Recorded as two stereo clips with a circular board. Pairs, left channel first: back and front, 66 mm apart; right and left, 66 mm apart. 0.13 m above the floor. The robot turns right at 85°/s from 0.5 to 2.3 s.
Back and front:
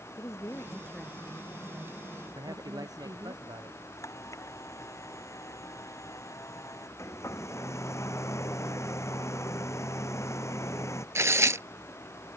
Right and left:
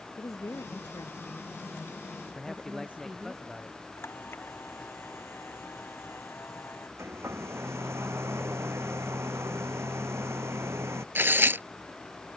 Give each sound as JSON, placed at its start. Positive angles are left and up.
{"t": 0.2, "sound": "a woman speaking", "azimuth_deg": -130}
{"t": 2.4, "sound": "a man speaking", "azimuth_deg": -5}
{"t": 4.0, "sound": "a camera shutter", "azimuth_deg": -140}
{"t": 7.0, "sound": "a hair dryer", "azimuth_deg": 135}
{"t": 11.2, "sound": "tearing paper", "azimuth_deg": 40}